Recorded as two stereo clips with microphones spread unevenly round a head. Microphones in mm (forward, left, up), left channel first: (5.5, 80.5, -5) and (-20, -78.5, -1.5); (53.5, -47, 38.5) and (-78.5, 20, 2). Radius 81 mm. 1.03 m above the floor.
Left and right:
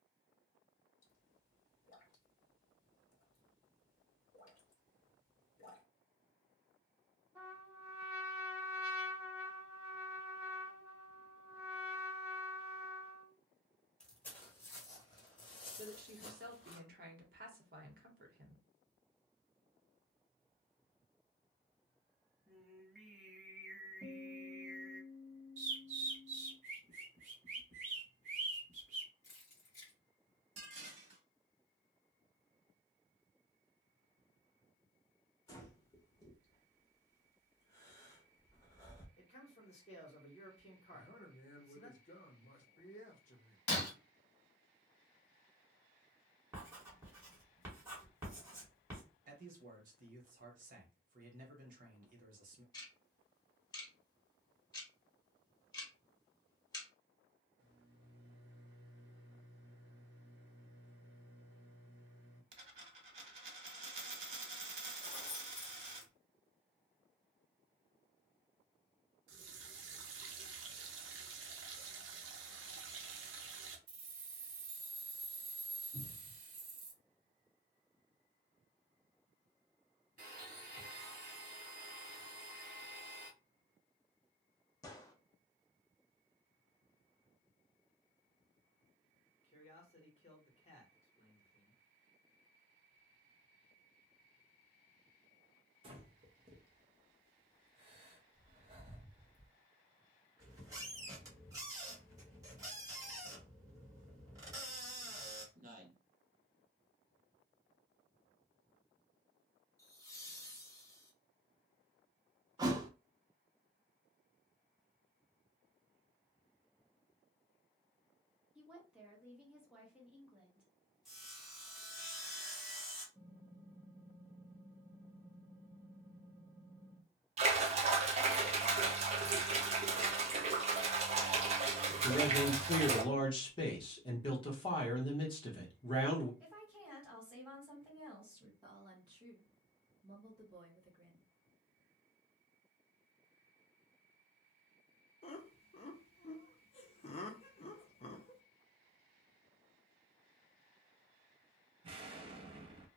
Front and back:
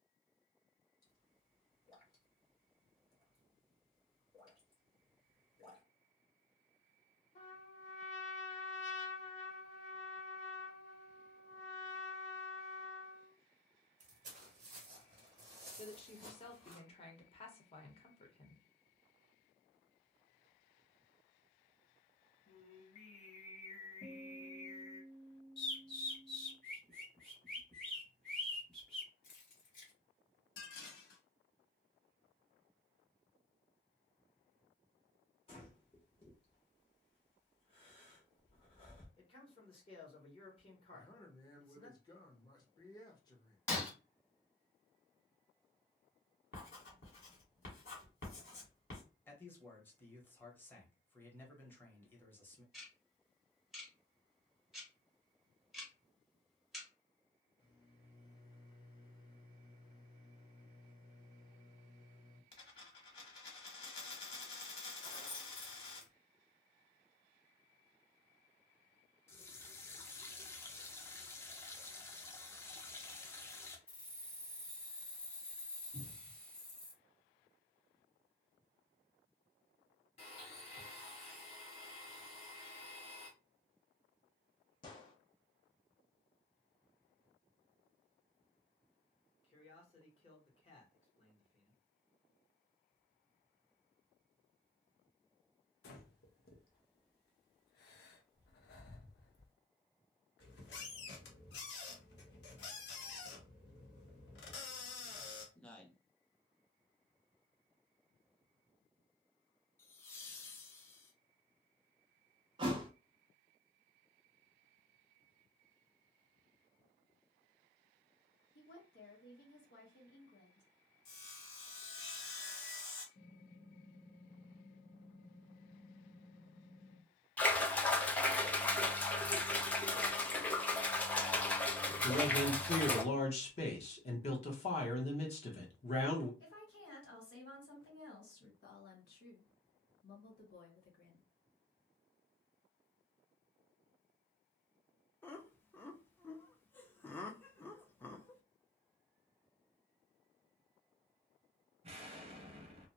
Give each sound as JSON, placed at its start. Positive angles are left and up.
{"t": 1.0, "sound": "a pop", "azimuth_deg": 40, "distance_m": 1.2}
{"t": 7.3, "sound": "a trumpet", "azimuth_deg": -25, "distance_m": 0.9}
{"t": 14.0, "sound": "footsteps", "azimuth_deg": 165, "distance_m": 1.2}
{"t": 15.8, "sound": "a woman speaking", "azimuth_deg": -80, "distance_m": 1.0}
{"t": 22.5, "sound": "singing", "azimuth_deg": -10, "distance_m": 0.8}
{"t": 24.0, "sound": "a guitar", "azimuth_deg": -30, "distance_m": 1.0}
{"t": 25.6, "sound": "a bird", "azimuth_deg": -125, "distance_m": 1.0}
{"t": 29.2, "sound": "keys jangling", "azimuth_deg": 10, "distance_m": 1.2}
{"t": 30.6, "sound": "dishes clattering", "azimuth_deg": -45, "distance_m": 1.1}
{"t": 35.5, "sound": "breathing", "azimuth_deg": 10, "distance_m": 1.1}
{"t": 39.2, "sound": "a man speaking", "azimuth_deg": 35, "distance_m": 1.2}
{"t": 40.9, "sound": "a man speaking", "azimuth_deg": 40, "distance_m": 0.9}
{"t": 43.7, "sound": "breaking glass", "azimuth_deg": 35, "distance_m": 1.6}
{"t": 46.5, "sound": "writing", "azimuth_deg": -25, "distance_m": 1.5}
{"t": 49.3, "sound": "a man speaking", "azimuth_deg": -110, "distance_m": 1.0}
{"t": 52.7, "sound": "ticking", "azimuth_deg": 40, "distance_m": 0.8}
{"t": 57.6, "sound": "a microwave", "azimuth_deg": -95, "distance_m": 1.0}
{"t": 62.5, "sound": "a dropped coin", "azimuth_deg": -55, "distance_m": 1.3}
{"t": 65.0, "sound": "keys jangling", "azimuth_deg": 25, "distance_m": 1.0}
{"t": 69.3, "sound": "a running tap", "azimuth_deg": -100, "distance_m": 0.6}
{"t": 73.9, "sound": "keys jangling", "azimuth_deg": -110, "distance_m": 0.9}
{"t": 75.9, "sound": "a cupboard door", "azimuth_deg": -10, "distance_m": 1.2}
{"t": 80.2, "sound": "a blender", "azimuth_deg": -75, "distance_m": 1.2}
{"t": 84.8, "sound": "a gunshot", "azimuth_deg": 15, "distance_m": 0.6}
{"t": 89.4, "sound": "a man speaking", "azimuth_deg": 30, "distance_m": 1.1}
{"t": 95.8, "sound": "breathing", "azimuth_deg": -40, "distance_m": 0.7}
{"t": 100.4, "sound": "a squeak", "azimuth_deg": -30, "distance_m": 1.0}
{"t": 105.5, "sound": "a man speaking", "azimuth_deg": -120, "distance_m": 0.8}
{"t": 109.8, "sound": "laughter", "azimuth_deg": 55, "distance_m": 0.7}
{"t": 112.6, "sound": "a thud", "azimuth_deg": -150, "distance_m": 0.5}
{"t": 118.5, "sound": "a woman speaking", "azimuth_deg": -15, "distance_m": 1.1}
{"t": 121.0, "sound": "sawing", "azimuth_deg": -10, "distance_m": 1.2}
{"t": 123.2, "sound": "typing on a keyboard", "azimuth_deg": -25, "distance_m": 1.1}
{"t": 127.4, "sound": "a splash", "azimuth_deg": -120, "distance_m": 0.5}
{"t": 132.0, "sound": "a man speaking", "azimuth_deg": 25, "distance_m": 1.0}
{"t": 136.4, "sound": "a woman speaking", "azimuth_deg": -15, "distance_m": 1.6}
{"t": 138.6, "sound": "a woman speaking", "azimuth_deg": -40, "distance_m": 1.2}
{"t": 145.2, "sound": "laughter", "azimuth_deg": 60, "distance_m": 0.6}
{"t": 151.8, "sound": "an explosion", "azimuth_deg": -155, "distance_m": 0.7}